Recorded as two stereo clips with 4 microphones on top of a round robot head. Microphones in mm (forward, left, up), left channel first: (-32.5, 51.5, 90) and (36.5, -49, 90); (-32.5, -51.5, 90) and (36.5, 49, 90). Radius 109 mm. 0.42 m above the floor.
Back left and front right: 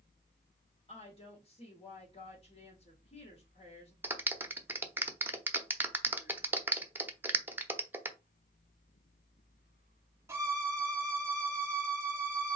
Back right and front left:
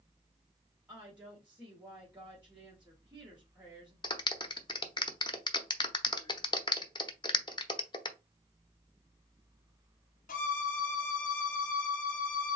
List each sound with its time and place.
0.9 s a woman speaking: 130° left, 1.9 m
4.0 s a clap: 120° right, 0.9 m
10.3 s a violin: 125° right, 0.6 m